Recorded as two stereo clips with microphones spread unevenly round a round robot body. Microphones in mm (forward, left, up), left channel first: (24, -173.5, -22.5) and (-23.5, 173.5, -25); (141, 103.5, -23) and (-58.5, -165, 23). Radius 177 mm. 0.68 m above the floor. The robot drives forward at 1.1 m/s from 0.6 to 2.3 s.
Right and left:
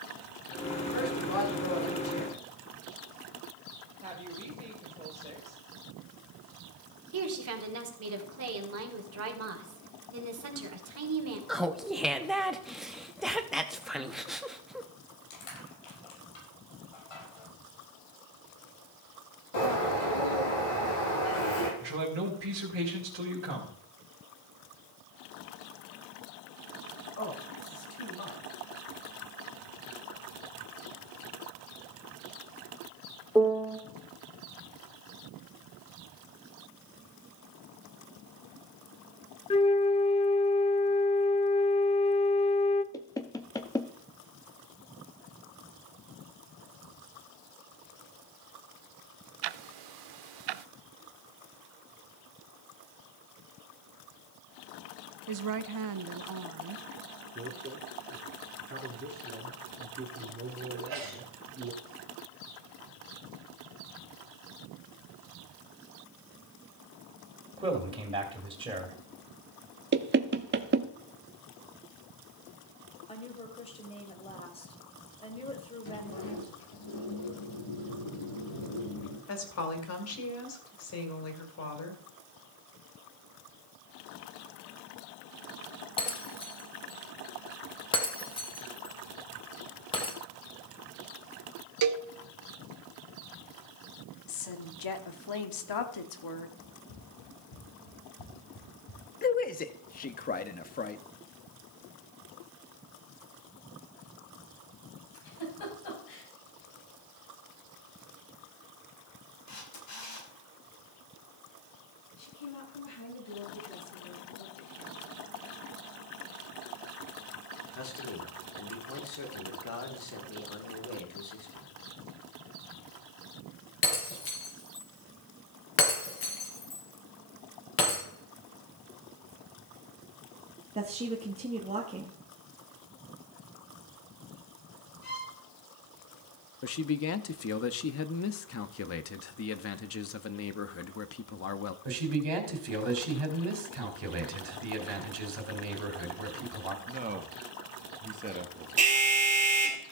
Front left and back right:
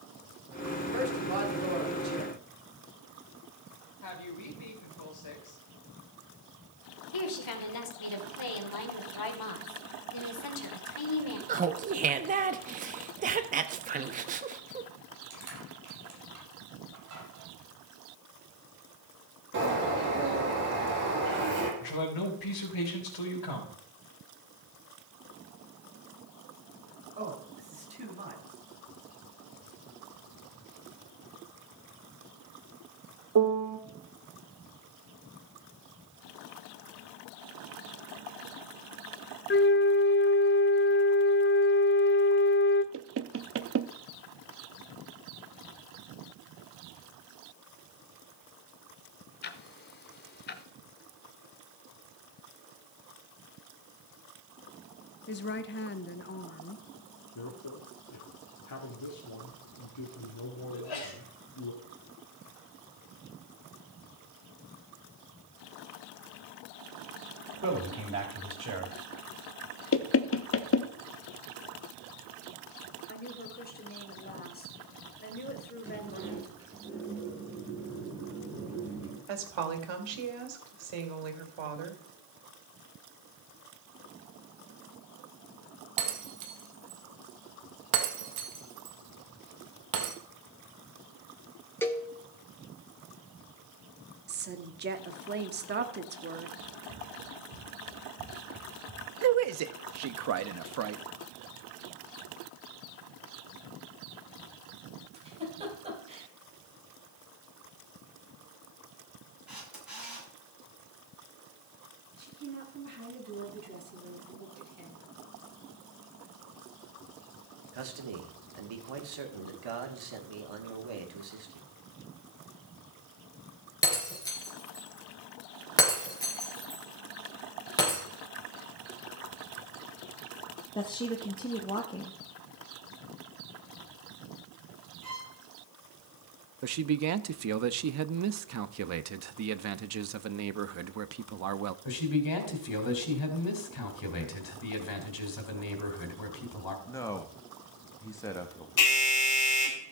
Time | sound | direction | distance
0.9 | a man speaking | 55° right | 8.5 m
4.0 | a woman speaking | 25° left | 3.5 m
7.1 | a woman speaking | 50° left | 2.5 m
11.5 | laughter | 175° right | 0.8 m
15.3 | crushing | 85° right | 5.5 m
19.5 | a bird | 70° right | 6.5 m
21.8 | a man speaking | 45° left | 3.5 m
27.2 | a man speaking | 55° right | 5.5 m
33.4 | a piano | 175° right | 1.6 m
39.5 | a flute | 10° right | 0.6 m
42.9 | knocking | 155° right | 0.6 m
49.4 | ticking | 120° left | 0.6 m
55.3 | a woman speaking | 95° left | 0.7 m
57.4 | a man speaking | 40° left | 1.6 m
60.7 | a sneeze | 60° left | 3 m
67.6 | a man speaking | 175° left | 3 m
69.9 | knocking | 50° left | 0.7 m
73.1 | a woman speaking | 10° right | 2.5 m
75.8 | a sliding door | 40° right | 5 m
79.3 | a woman speaking | 130° right | 2.5 m
86.0 | breaking glass | 160° right | 2.0 m
91.8 | a cowbell | 130° left | 0.8 m
94.3 | a woman speaking | 65° right | 1.5 m
96.6 | running footsteps | 70° right | 5.5 m
99.2 | a man speaking | 135° right | 0.7 m
105.1 | a giggle | 55° right | 5 m
109.5 | a camera shutter | 40° right | 6.5 m
112.2 | a woman speaking | 65° right | 7 m
117.7 | a man speaking | 120° right | 2.5 m
123.8 | breaking glass | 25° right | 5 m
130.8 | a woman speaking | 60° left | 1.1 m
135.0 | a violin | 35° right | 7 m
136.6 | a man speaking | 110° right | 0.6 m
141.8 | a man speaking | 80° left | 2.5 m
146.8 | a man speaking | 90° left | 1.1 m
148.8 | an alarm | 30° left | 3 m